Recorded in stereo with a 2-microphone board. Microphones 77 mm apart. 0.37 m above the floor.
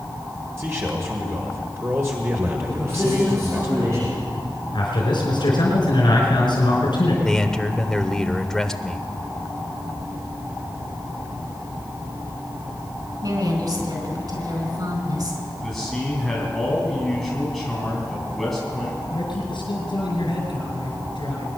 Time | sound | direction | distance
0.6 | a man speaking | 35° right (ahead or behind) | 1.7 m
2.7 | a man speaking | 35° right (ahead or behind) | 7.5 m
4.7 | a man speaking | 75° left (ahead or behind) | 4.5 m
7.2 | a man speaking | 5° left (ahead or behind) | 0.8 m
13.2 | a woman speaking | 60° right (ahead or behind) | 4.5 m
15.6 | a man speaking | centre (ahead or behind) | 3.5 m
19.1 | a man speaking | 80° left | 5.5 m